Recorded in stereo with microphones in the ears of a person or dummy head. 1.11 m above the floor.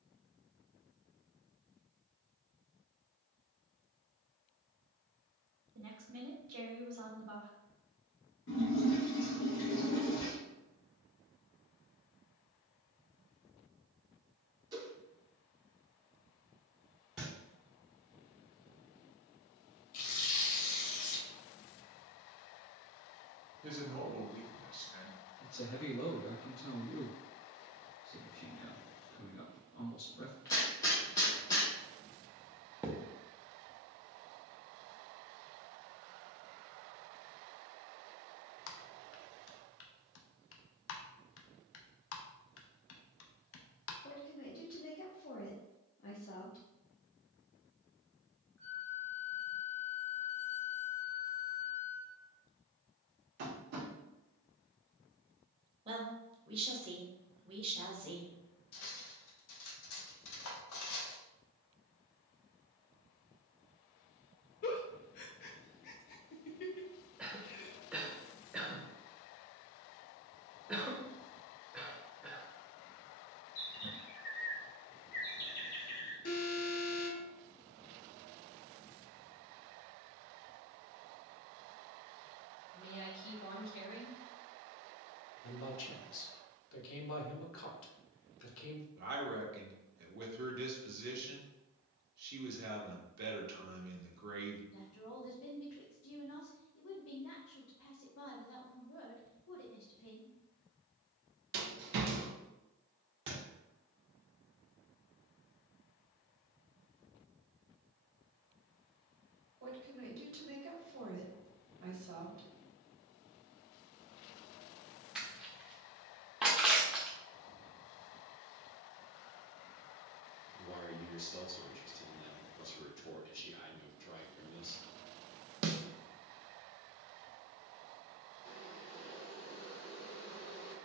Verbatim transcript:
The next minute, Jerry was on the bar. Is a normal weakness, and it's a heavy load, I can tell you, said the female, coming up almost breathless. What can I do to make up for it? I sobbed. Well, we shall see. We shall see. May I keep on caring? And by chance, there came by him a cart that came. I reckon that with her disposition, she was having a better time in the grave. After all there's been betwixt you and us, it wouldn't be natural to pass it by without one word, would it, Mister Pin? What can I do to make up for it? I sobbed. Why are you yourself so interested in them? Was her retort as she eyed me with dry grimness.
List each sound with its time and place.
5.8 s a woman speaking: 85° right, 1.3 m
8.5 s a splash: 55° left (ahead or behind), 1.6 m
14.7 s a whoosh: 20° right (ahead or behind), 0.9 m
17.2 s a thud: 5° right (ahead or behind), 1.1 m
19.9 s tearing paper: 45° left (ahead or behind), 1.0 m
23.6 s a man speaking: 30° right (ahead or behind), 0.7 m
25.4 s a man speaking: 50° left (ahead or behind), 1.1 m
30.4 s a gunshot: 15° left (ahead or behind), 0.7 m
32.8 s a thud: 10° right (ahead or behind), 0.6 m
38.7 s typing on a keyboard: 70° left (ahead or behind), 0.5 m
44.0 s a woman speaking: 45° left (ahead or behind), 0.7 m
48.6 s a flute: 5° left (ahead or behind), 1.1 m
53.4 s tapping: 55° right (ahead or behind), 0.9 m
55.9 s a woman speaking: 30° right (ahead or behind), 1.1 m
58.7 s cutlery clinking: 80° left, 0.9 m
64.6 s a giggle: 40° left (ahead or behind), 0.5 m
67.2 s a cough: 5° right (ahead or behind), 0.8 m
73.5 s a bird: 50° left (ahead or behind), 1.2 m
76.2 s an alarm: 45° left (ahead or behind), 0.9 m
82.7 s a woman speaking: 50° left (ahead or behind), 1.6 m
85.4 s a man speaking: 80° left, 1.1 m
89.0 s a man speaking: 55° right (ahead or behind), 1.0 m
94.7 s a woman speaking: 70° left (ahead or behind), 0.8 m
101.5 s a rattle: 55° right (ahead or behind), 0.8 m
103.3 s a thud: 30° right (ahead or behind), 0.9 m
109.6 s a woman speaking: 65° right (ahead or behind), 1.5 m
115.2 s crushing: centre (ahead or behind), 0.8 m
120.6 s a man speaking: 65° left (ahead or behind), 1.8 m
125.6 s a snare drum: 60° right (ahead or behind), 0.5 m
128.4 s boiling: 30° left (ahead or behind), 0.8 m